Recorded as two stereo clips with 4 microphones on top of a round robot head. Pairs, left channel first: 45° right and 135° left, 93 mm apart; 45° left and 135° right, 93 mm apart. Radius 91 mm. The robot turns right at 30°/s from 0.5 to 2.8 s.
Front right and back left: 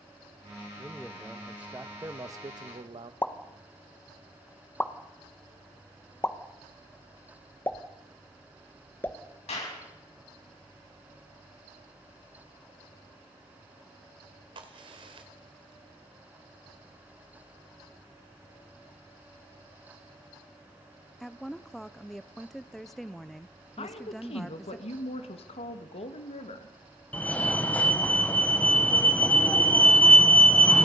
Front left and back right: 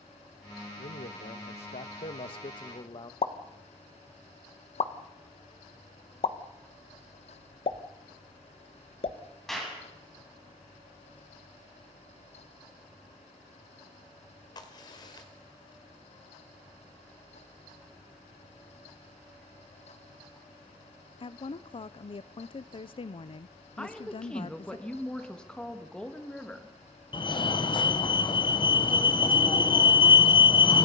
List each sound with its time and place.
0.8 s a man speaking: 30° left, 1.1 m; by 3.1 s 95° left, 1.1 m
3.2 s a pop: 25° left, 1.2 m
9.5 s a clap: 40° right, 7.5 m
14.6 s a crack: 95° left, 2 m
21.2 s a woman speaking: 40° left, 0.6 m
23.8 s a woman speaking: 35° right, 1.9 m
27.1 s a fire alarm: 25° left, 1.8 m